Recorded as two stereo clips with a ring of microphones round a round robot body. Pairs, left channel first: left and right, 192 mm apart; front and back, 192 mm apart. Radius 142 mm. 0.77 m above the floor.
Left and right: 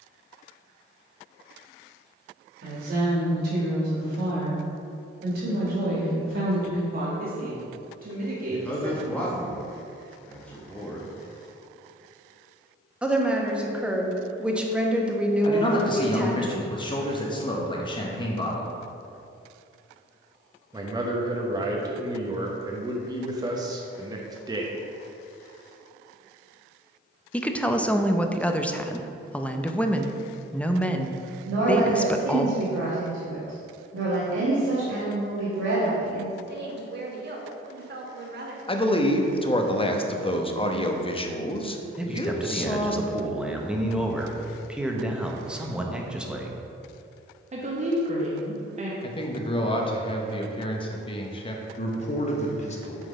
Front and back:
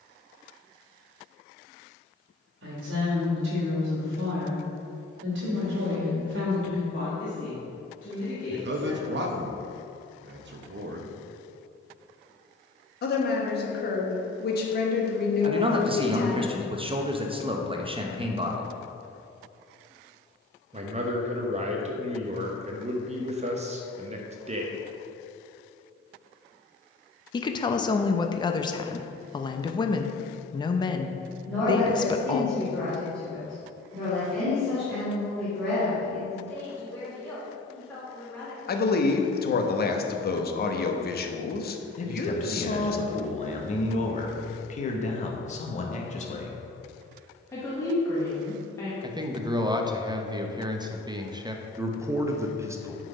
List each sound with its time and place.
2.6 s a woman speaking: 140° right, 2.5 m
6.9 s a woman speaking: 50° right, 1.6 m
8.5 s a man speaking: 175° left, 0.7 m
13.0 s a woman speaking: 5° right, 1.3 m
15.4 s a man speaking: 140° left, 0.9 m
20.7 s a man speaking: 150° right, 0.8 m
27.3 s a woman speaking: 15° left, 0.5 m
31.4 s a woman speaking: 85° right, 1.7 m
36.5 s a woman speaking: 80° right, 1.5 m
38.7 s a man speaking: 30° left, 0.9 m
42.0 s a man speaking: 5° right, 1.1 m
47.5 s a woman speaking: 70° right, 1.1 m
49.0 s a man speaking: 130° left, 0.8 m
51.8 s a man speaking: 110° left, 0.9 m